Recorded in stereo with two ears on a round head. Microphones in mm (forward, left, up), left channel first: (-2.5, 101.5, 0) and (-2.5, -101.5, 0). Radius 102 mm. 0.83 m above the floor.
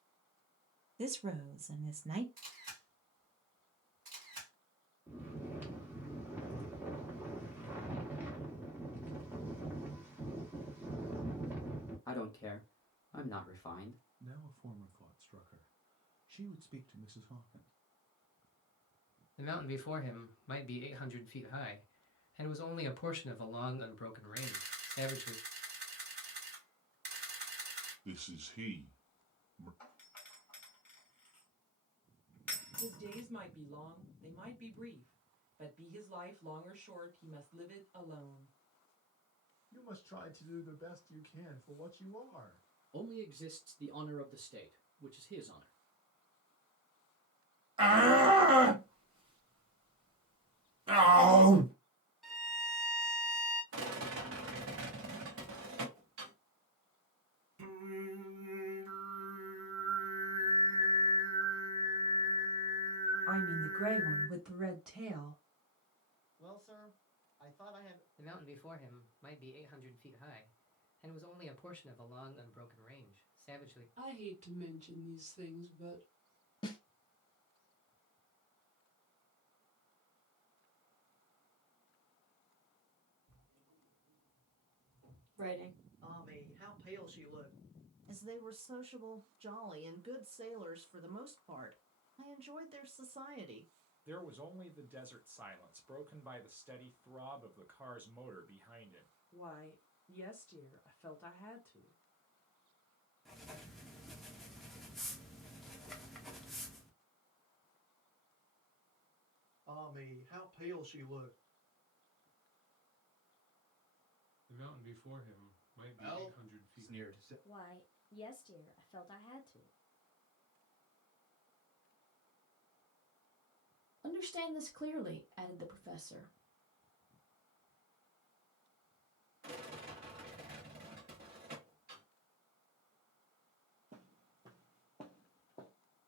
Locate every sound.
1.0 s a woman speaking: 25° right (ahead or behind), 0.6 m
2.4 s a camera shutter: 40° right (ahead or behind), 1.5 m
5.1 s snoring: 10° right (ahead or behind), 0.9 m
12.1 s a man speaking: 15° left (ahead or behind), 1.0 m
14.2 s a man speaking: 25° right (ahead or behind), 0.6 m
19.4 s a man speaking: 60° left (ahead or behind), 0.8 m
24.4 s a camera shutter: 45° right (ahead or behind), 1.5 m
28.1 s a man speaking: 30° right (ahead or behind), 0.7 m
29.8 s a doorbell: 5° left (ahead or behind), 1.3 m
32.8 s a woman speaking: 35° right (ahead or behind), 1.4 m
39.7 s a man speaking: 15° left (ahead or behind), 1.2 m
42.9 s a man speaking: 35° right (ahead or behind), 0.9 m
47.8 s a shout: 25° right (ahead or behind), 0.8 m
52.2 s a violin: centre (ahead or behind), 0.5 m
53.7 s a rattle: 65° right (ahead or behind), 0.9 m
57.6 s singing: 80° right, 1.1 m
63.3 s a woman speaking: 5° right (ahead or behind), 1.3 m
66.4 s a man speaking: 5° left (ahead or behind), 1.1 m
68.2 s a man speaking: 5° left (ahead or behind), 0.7 m
74.0 s a woman speaking: 30° right (ahead or behind), 1.8 m
76.6 s a snare drum: 20° left (ahead or behind), 0.6 m
83.3 s writing: 75° right (ahead or behind), 1.0 m
86.0 s a man speaking: 50° right (ahead or behind), 1.8 m
88.1 s a woman speaking: 25° right (ahead or behind), 0.6 m
94.1 s a man speaking: 10° right (ahead or behind), 0.6 m
99.3 s a woman speaking: 10° left (ahead or behind), 0.7 m
103.2 s writing: centre (ahead or behind), 0.6 m
109.7 s a man speaking: 45° right (ahead or behind), 1.4 m
114.5 s a man speaking: 55° right (ahead or behind), 1.3 m
116.0 s a man speaking: 50° right (ahead or behind), 1.7 m
117.5 s a woman speaking: 20° left (ahead or behind), 0.5 m
124.0 s a woman speaking: 15° right (ahead or behind), 1.0 m
129.4 s a rattle: 40° right (ahead or behind), 1.2 m
133.9 s footsteps: 35° right (ahead or behind), 1.0 m; by 135.7 s 20° left (ahead or behind), 1.1 m